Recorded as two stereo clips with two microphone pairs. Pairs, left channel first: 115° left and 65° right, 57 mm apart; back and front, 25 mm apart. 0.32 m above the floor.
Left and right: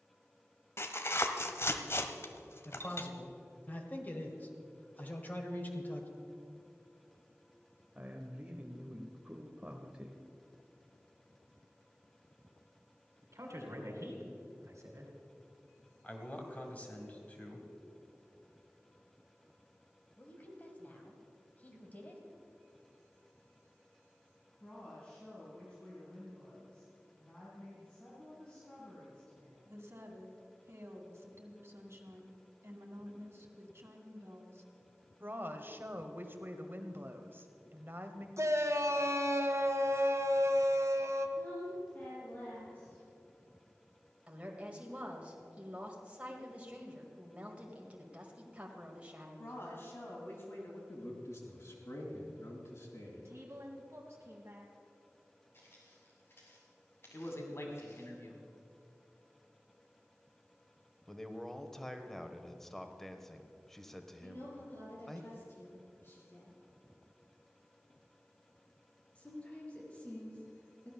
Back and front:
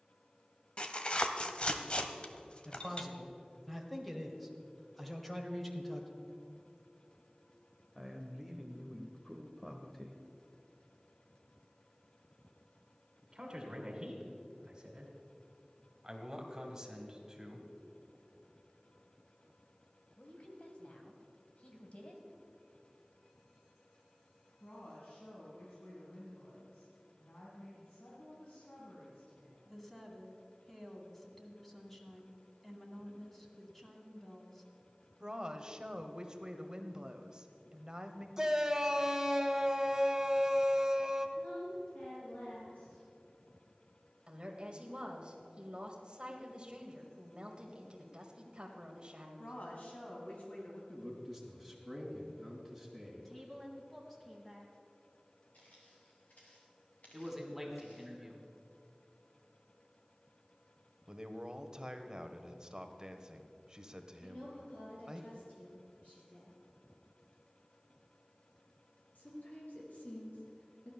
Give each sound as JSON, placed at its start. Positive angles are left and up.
{"t": 0.8, "sound": "tearing paper", "azimuth_deg": 145, "distance_m": 1.0}
{"t": 2.6, "sound": "a man speaking", "azimuth_deg": 100, "distance_m": 1.7}
{"t": 8.0, "sound": "a man speaking", "azimuth_deg": -110, "distance_m": 0.9}
{"t": 13.2, "sound": "a man speaking", "azimuth_deg": -50, "distance_m": 2.0}
{"t": 16.0, "sound": "a man speaking", "azimuth_deg": 60, "distance_m": 2.5}
{"t": 20.2, "sound": "a woman speaking", "azimuth_deg": 170, "distance_m": 2.0}
{"t": 24.6, "sound": "a woman speaking", "azimuth_deg": -175, "distance_m": 3.0}
{"t": 29.6, "sound": "a woman speaking", "azimuth_deg": -100, "distance_m": 2.5}
{"t": 35.2, "sound": "a woman speaking", "azimuth_deg": -35, "distance_m": 1.2}
{"t": 38.4, "sound": "a shout", "azimuth_deg": -65, "distance_m": 1.4}
{"t": 41.4, "sound": "a woman speaking", "azimuth_deg": 170, "distance_m": 4.5}
{"t": 44.3, "sound": "a woman speaking", "azimuth_deg": -5, "distance_m": 1.7}
{"t": 49.4, "sound": "a woman speaking", "azimuth_deg": 155, "distance_m": 3.0}
{"t": 50.9, "sound": "a man speaking", "azimuth_deg": 100, "distance_m": 2.5}
{"t": 53.2, "sound": "a woman speaking", "azimuth_deg": -100, "distance_m": 1.9}
{"t": 55.5, "sound": "footsteps", "azimuth_deg": 165, "distance_m": 4.5}
{"t": 57.1, "sound": "a man speaking", "azimuth_deg": 85, "distance_m": 2.5}
{"t": 61.1, "sound": "a man speaking", "azimuth_deg": 40, "distance_m": 1.1}
{"t": 64.2, "sound": "a woman speaking", "azimuth_deg": 165, "distance_m": 6.5}
{"t": 69.2, "sound": "a woman speaking", "azimuth_deg": -175, "distance_m": 4.5}